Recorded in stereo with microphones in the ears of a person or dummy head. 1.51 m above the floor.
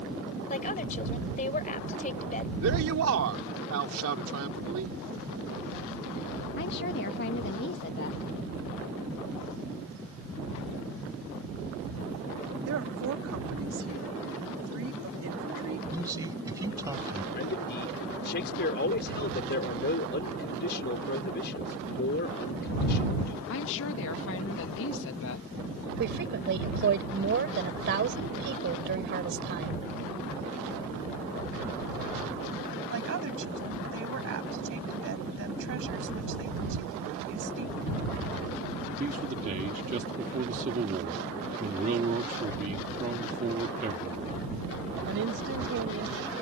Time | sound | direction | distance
0.5 | a woman speaking | 45° left (ahead or behind) | ?
2.6 | a man speaking | 80° right | ?
6.6 | a woman speaking | 60° left (ahead or behind) | ?
12.7 | a woman speaking | 70° right (ahead or behind) | ?
15.9 | a man speaking | 15° right (ahead or behind) | ?
17.4 | a man speaking | 60° left (ahead or behind) | ?
23.5 | a woman speaking | 70° left (ahead or behind) | ?
26.0 | a woman speaking | 55° right (ahead or behind) | ?
32.9 | a woman speaking | 65° right (ahead or behind) | ?
39.0 | a man speaking | 40° right (ahead or behind) | ?
45.1 | a woman speaking | 65° right (ahead or behind) | ?